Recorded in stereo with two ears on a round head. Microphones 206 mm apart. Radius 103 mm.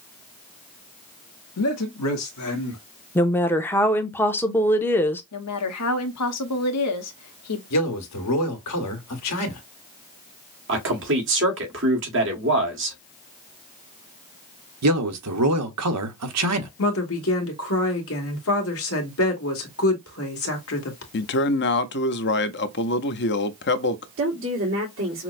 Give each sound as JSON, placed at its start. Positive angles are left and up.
{"t": 1.6, "sound": "a man speaking", "side_deg": 65, "distance_m": 0.6}
{"t": 3.1, "sound": "a woman speaking", "side_deg": 10, "distance_m": 0.6}
{"t": 5.3, "sound": "a woman speaking", "side_deg": 80, "distance_m": 0.9}
{"t": 7.7, "sound": "a man speaking", "side_deg": 80, "distance_m": 1.7}
{"t": 10.7, "sound": "a man speaking", "side_deg": -55, "distance_m": 1.5}
{"t": 14.8, "sound": "a man speaking", "side_deg": -80, "distance_m": 1.0}
{"t": 16.8, "sound": "a woman speaking", "side_deg": 65, "distance_m": 1.6}
{"t": 21.1, "sound": "a man speaking", "side_deg": 50, "distance_m": 0.6}
{"t": 24.2, "sound": "a woman speaking", "side_deg": -60, "distance_m": 1.6}